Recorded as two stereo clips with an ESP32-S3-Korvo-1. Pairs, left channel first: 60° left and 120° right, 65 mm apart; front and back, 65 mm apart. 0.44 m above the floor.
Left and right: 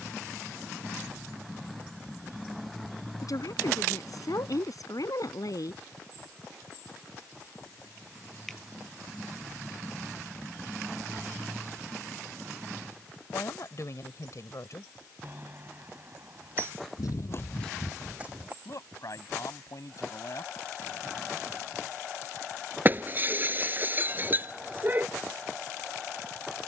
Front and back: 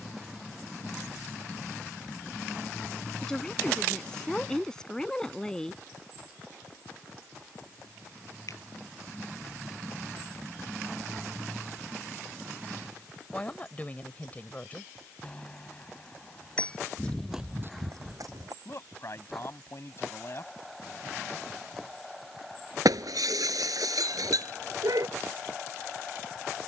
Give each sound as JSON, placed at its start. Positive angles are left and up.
{"t": 3.2, "sound": "a woman speaking", "azimuth_deg": 75}
{"t": 8.5, "sound": "a finger snap", "azimuth_deg": -30}
{"t": 13.3, "sound": "a woman speaking", "azimuth_deg": 55}
{"t": 15.2, "sound": "a bicycle bell", "azimuth_deg": -70}
{"t": 17.0, "sound": "running footsteps", "azimuth_deg": 65}
{"t": 18.6, "sound": "a man speaking", "azimuth_deg": 35}
{"t": 22.9, "sound": "breaking glass", "azimuth_deg": 180}